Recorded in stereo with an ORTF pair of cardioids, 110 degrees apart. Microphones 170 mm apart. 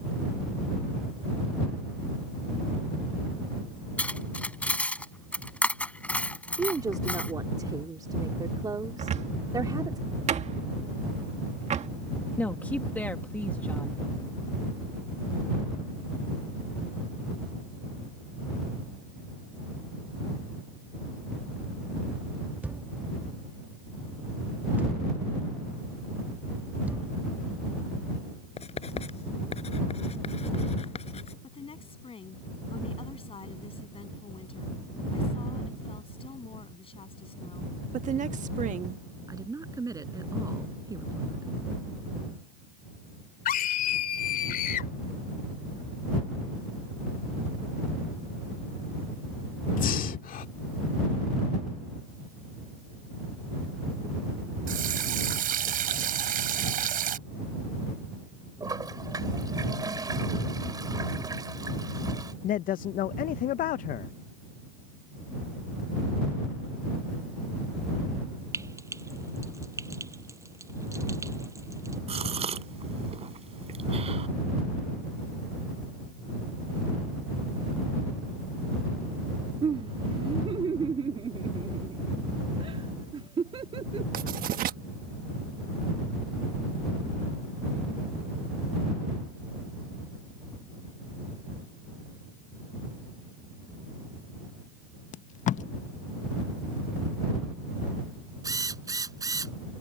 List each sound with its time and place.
4.0 s cutlery clinking: 10° left
6.6 s a woman speaking: 25° right
9.0 s a cupboard door: 45° right
12.4 s a woman speaking: 10° left
22.6 s a thud: 10° right
28.6 s writing: 40° left
31.4 s a woman speaking: 35° left
37.9 s a woman speaking: 50° right
39.3 s a woman speaking: 20° right
43.5 s a scream: 60° left
49.8 s breathing: 55° left
54.7 s a running tap: 55° right
58.6 s a toilet flushing: 20° right
62.4 s a man speaking: 55° left
68.5 s frying: 20° right
72.1 s a gasp: 40° right
79.6 s laughter: 35° right
84.1 s writing: 60° right
95.1 s tape being pulled: 50° left
98.4 s a drill: 20° right